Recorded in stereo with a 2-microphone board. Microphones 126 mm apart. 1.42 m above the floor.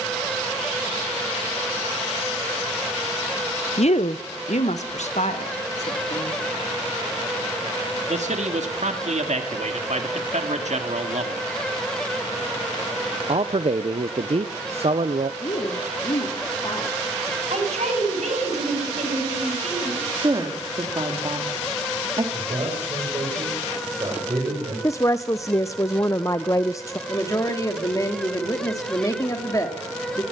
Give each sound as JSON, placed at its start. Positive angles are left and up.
{"t": 3.8, "sound": "a woman speaking", "side_deg": 55, "distance_m": 0.7}
{"t": 8.1, "sound": "a man speaking", "side_deg": -65, "distance_m": 2.5}
{"t": 13.3, "sound": "a man speaking", "side_deg": -55, "distance_m": 0.7}
{"t": 15.4, "sound": "a woman speaking", "side_deg": 45, "distance_m": 3.0}
{"t": 17.5, "sound": "a man speaking", "side_deg": -65, "distance_m": 6.5}
{"t": 20.2, "sound": "a woman speaking", "side_deg": -40, "distance_m": 2.5}
{"t": 22.3, "sound": "a man speaking", "side_deg": -40, "distance_m": 6.5}
{"t": 24.8, "sound": "a woman speaking", "side_deg": 25, "distance_m": 0.6}
{"t": 27.1, "sound": "a woman speaking", "side_deg": 25, "distance_m": 2.5}